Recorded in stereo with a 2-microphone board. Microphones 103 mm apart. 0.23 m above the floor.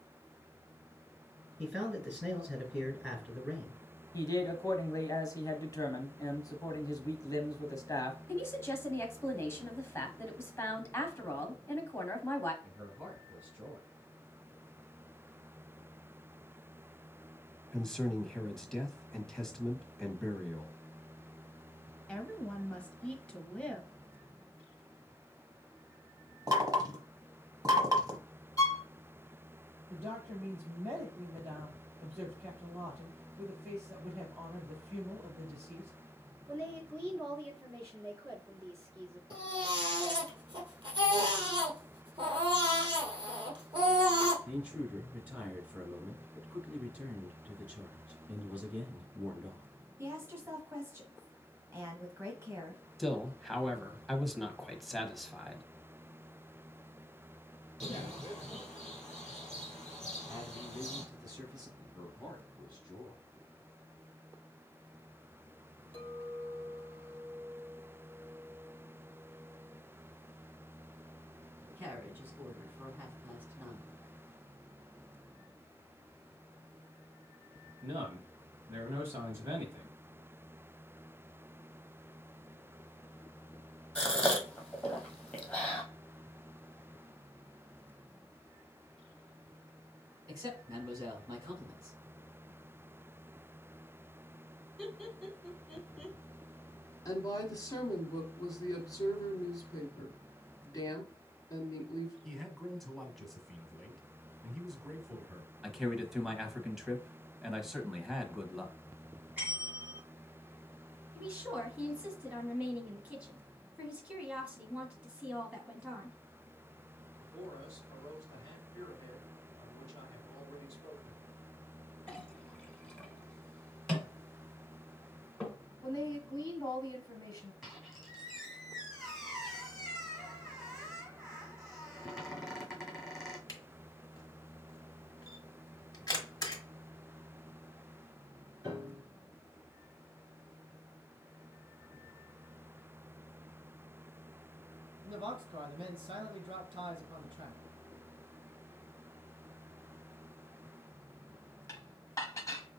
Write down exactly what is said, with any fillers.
He found that the snails had appeared after the rain. He did accordingly as he had determined, and supporting his weak limbs with a staff. Can you suggest any explanation of the fact that it was found, after all, in a corner of my wife? And her heart was joy. Concerning Herod's death and testament and burial. Everyone must eat to live. The doctor means medically, madame, observed Captain Lawton, with a face that would have honored the funeral of the deceased. When they had gleaned all the information they could from these skis of... The intruder retired for a moment, but quickly returned to the charge, and was again warned off. He asked herself questions, and with great care... Still, however, I was not quite satisfied. As he risen to the surface, her heart was joy. The carriage is ordered for half past nine. None. There are no signs of anything. Accept, mademoiselle, my compliments. And by the sermon book was the Observer newspaper, damp and neatly... He had grown to like Josephine of late, and he was grateful to her. I carried it through my African trip, and I certainly had good luck. To be sure, he insisted on remaining in the kitchen, for his curiosity wanted to see all that went on. Before us arose the half-pyramid, on which I have already spoken. When they had gleaned all the information... In the boxcar, the men silently dropped ties upon the track.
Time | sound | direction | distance
1.6 | a man speaking | 15° right (ahead or behind) | 3 m
4.1 | a man speaking | 35° left (ahead or behind) | 1.2 m
8.3 | a woman speaking | 25° left (ahead or behind) | 1.2 m
12.6 | a man speaking | 15° right (ahead or behind) | 2.5 m
17.7 | a man speaking | 5° left (ahead or behind) | 1.2 m
22.1 | a woman speaking | 10° left (ahead or behind) | 1.0 m
26.5 | knocking | 35° right (ahead or behind) | 0.8 m
28.6 | a violin | 35° left (ahead or behind) | 0.6 m
29.9 | a woman speaking | 25° right (ahead or behind) | 3.5 m
36.5 | a woman speaking | 30° right (ahead or behind) | 3.5 m
39.3 | a baby crying | 50° right (ahead or behind) | 2.5 m
44.5 | a man speaking | 15° right (ahead or behind) | 2.5 m
50.0 | a woman speaking | 25° right (ahead or behind) | 1.3 m
53.0 | a man speaking | centre (ahead or behind) | 1.0 m
57.8 | a bird | 5° left (ahead or behind) | 1.4 m
60.3 | a man speaking | 40° right (ahead or behind) | 2.5 m
61.8 | a man speaking | 20° left (ahead or behind) | 1.4 m
65.9 | a clink | 50° right (ahead or behind) | 3.5 m
71.7 | a woman speaking | 20° right (ahead or behind) | 2.5 m
77.8 | a man speaking | 25° right (ahead or behind) | 1.2 m
84.0 | a gasp | 5° left (ahead or behind) | 1.5 m
90.3 | a man speaking | 40° right (ahead or behind) | 2 m
94.8 | laughter | centre (ahead or behind) | 2 m
97.0 | a woman speaking | 35° left (ahead or behind) | 1.4 m
102.2 | a man speaking | centre (ahead or behind) | 1.6 m
105.6 | a man speaking | centre (ahead or behind) | 1.1 m
109.4 | a bell | 15° right (ahead or behind) | 1.9 m
111.2 | a woman speaking | 15° right (ahead or behind) | 1.4 m
117.2 | a man speaking | 30° left (ahead or behind) | 1.6 m
122.1 | a clink | 10° left (ahead or behind) | 1.4 m
125.8 | a woman speaking | 40° left (ahead or behind) | 1.8 m
127.6 | a squeak | 5° right (ahead or behind) | 2 m
133.5 | a camera shutter | 35° left (ahead or behind) | 1.8 m
138.6 | a piano | 35° right (ahead or behind) | 2.5 m
145.1 | a man speaking | 50° right (ahead or behind) | 2.5 m
151.7 | dishes clattering | 30° left (ahead or behind) | 0.9 m